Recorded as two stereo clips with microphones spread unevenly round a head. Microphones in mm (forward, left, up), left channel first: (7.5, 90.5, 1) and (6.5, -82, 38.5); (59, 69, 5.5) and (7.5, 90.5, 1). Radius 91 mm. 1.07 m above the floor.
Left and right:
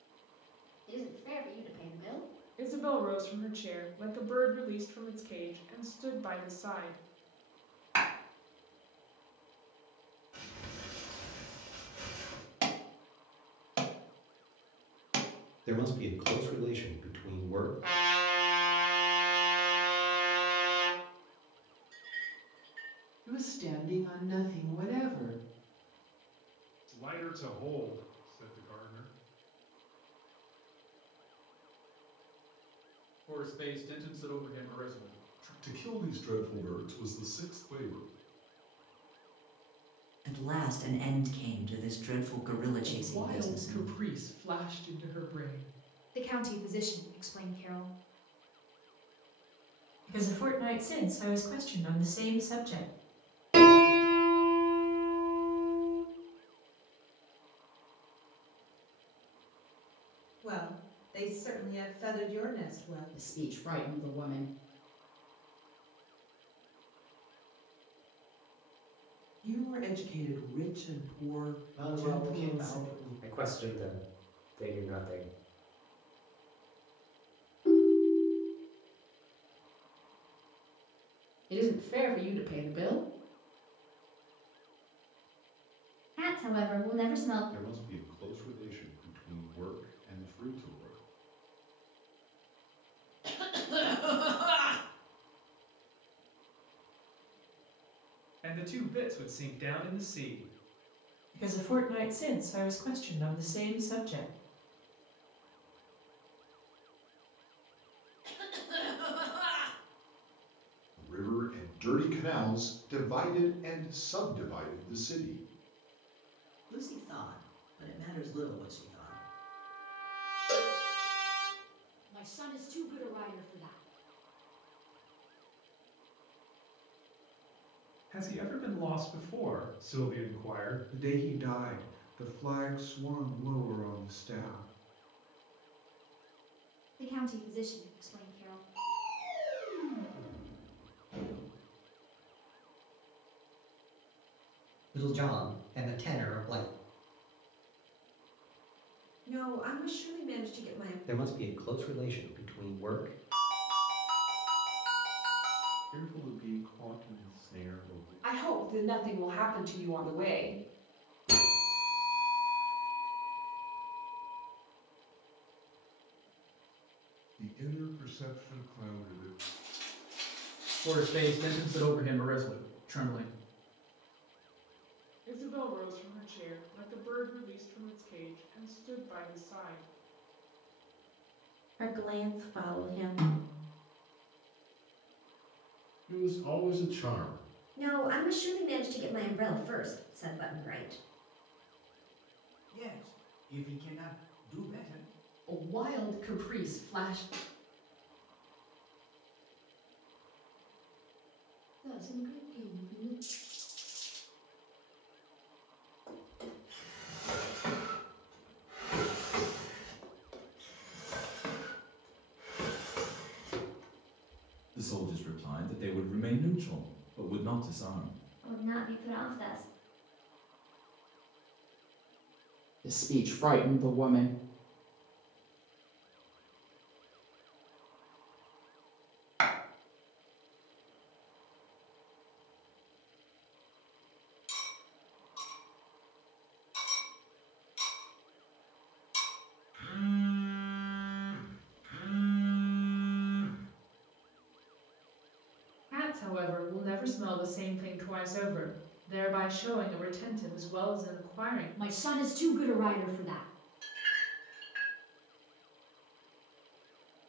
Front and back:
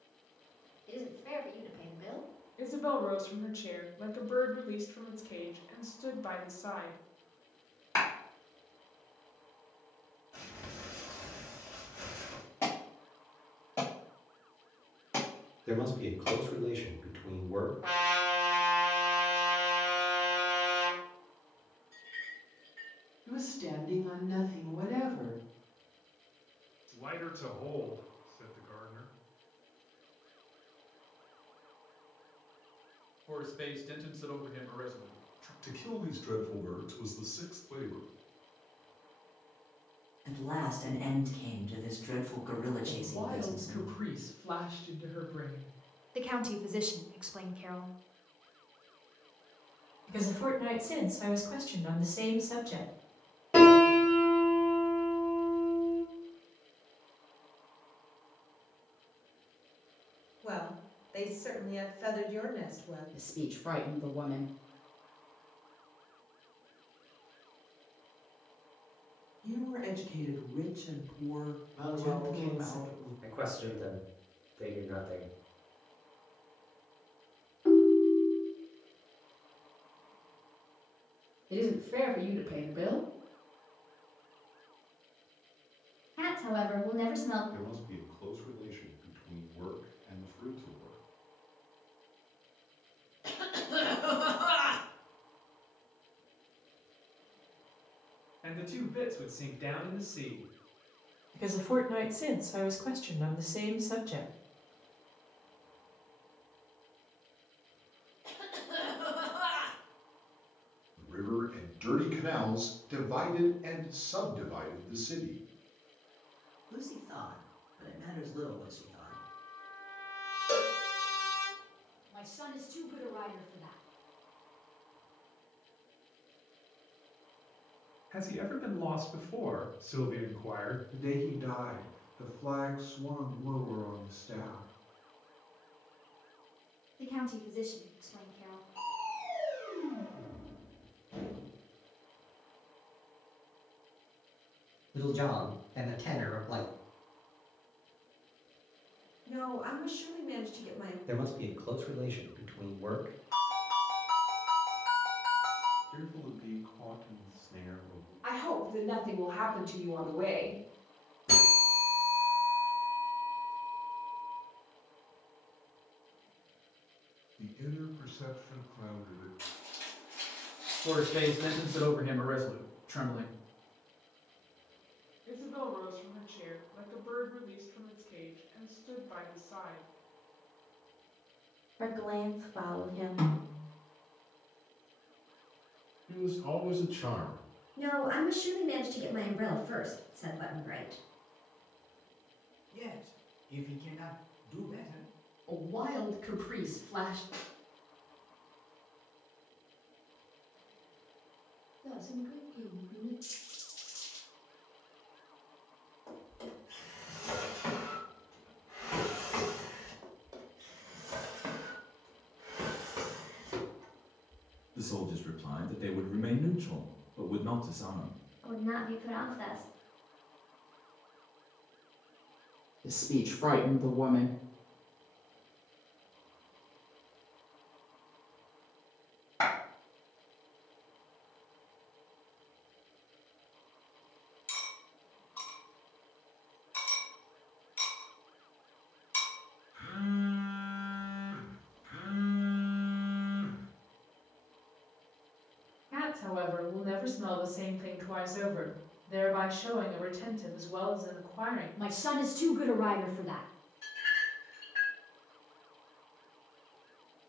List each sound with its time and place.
0.9 s a woman speaking: 20° left, 1.1 m
2.6 s a woman speaking: 10° right, 0.6 m
8.0 s a clap: 10° right, 1.8 m
10.3 s crumpling: 10° right, 1.7 m
12.6 s an alarm: 85° right, 0.5 m
15.7 s a man speaking: 120° right, 0.7 m
17.8 s a trumpet: 120° right, 0.7 m
21.9 s a clink: 75° right, 1.4 m
23.3 s a woman speaking: 5° right, 1.7 m
26.9 s a man speaking: 30° left, 0.9 m
33.3 s a man speaking: 55° left, 0.9 m
35.6 s a man speaking: straight ahead, 1.4 m
40.2 s a man speaking: 85° right, 0.8 m
42.9 s a woman speaking: 45° right, 0.7 m
46.1 s a woman speaking: 90° left, 0.5 m
50.1 s a woman speaking: 15° right, 1.8 m
53.5 s a piano: 95° right, 0.7 m
60.4 s a woman speaking: 25° left, 1.3 m
63.1 s a woman speaking: 60° left, 0.6 m
69.4 s a woman speaking: 75° right, 1.4 m
71.8 s a man speaking: 10° left, 1.5 m
73.2 s a man speaking: 170° right, 0.7 m
77.7 s a ringtone: 40° left, 0.7 m
81.5 s a woman speaking: 160° right, 0.6 m
86.2 s a woman speaking: 5° right, 1.0 m
87.5 s a man speaking: 5° right, 1.5 m
93.2 s a cough: 20° right, 0.9 m
98.4 s a man speaking: 65° right, 0.7 m
101.3 s a woman speaking: 30° right, 1.5 m
108.2 s a cough: 65° right, 1.5 m
111.0 s a man speaking: 130° left, 0.7 m
116.7 s a man speaking: 145° right, 0.8 m
119.1 s a trumpet: 10° right, 0.9 m
120.5 s a cowbell: 30° left, 0.8 m
122.1 s a woman speaking: 30° right, 1.7 m
128.1 s a man speaking: 25° left, 0.6 m
130.9 s a woman speaking: 65° right, 0.6 m
137.0 s a woman speaking: 20° right, 1.2 m
138.8 s crushing: 10° right, 1.1 m
144.9 s a man speaking: 30° right, 1.0 m
149.3 s a woman speaking: 5° right, 1.5 m
151.1 s a man speaking: 150° left, 0.5 m
153.3 s a ringtone: 45° right, 0.8 m
155.9 s a man speaking: 10° left, 1.0 m
158.2 s a woman speaking: 130° right, 0.8 m
161.3 s a bell: 30° right, 1.3 m
167.4 s a man speaking: 20° right, 0.8 m
169.4 s footsteps: 35° right, 1.5 m; by 171.8 s 90° left, 1.1 m
170.8 s a man speaking: 5° right, 1.0 m
175.3 s a woman speaking: 10° right, 0.7 m
181.8 s a woman speaking: 70° right, 0.9 m
183.2 s a snare drum: 50° right, 1.2 m
186.1 s a man speaking: 35° right, 1.5 m
187.8 s a woman speaking: 50° right, 1.3 m
192.7 s a man speaking: 25° right, 1.6 m
195.5 s a woman speaking: 20° right, 2.0 m
197.3 s a snare drum: 35° right, 0.6 m
201.8 s a woman speaking: 20° right, 1.6 m
203.2 s crumpling: 30° right, 1.5 m
206.1 s a drawer: 15° right, 1.7 m
210.0 s a drawer: straight behind, 0.6 m
214.8 s a man speaking: 45° right, 1.1 m
218.4 s a woman speaking: 40° left, 1.1 m
222.8 s a woman speaking: 20° right, 1.2 m
229.4 s a clap: 85° right, 0.7 m
234.5 s cutlery clinking: 30° left, 0.6 m
239.7 s a phone buzzing: 45° right, 0.5 m
245.9 s a woman speaking: 95° right, 0.9 m
251.8 s a woman speaking: 25° right, 1.2 m
253.8 s a clink: 60° right, 1.3 m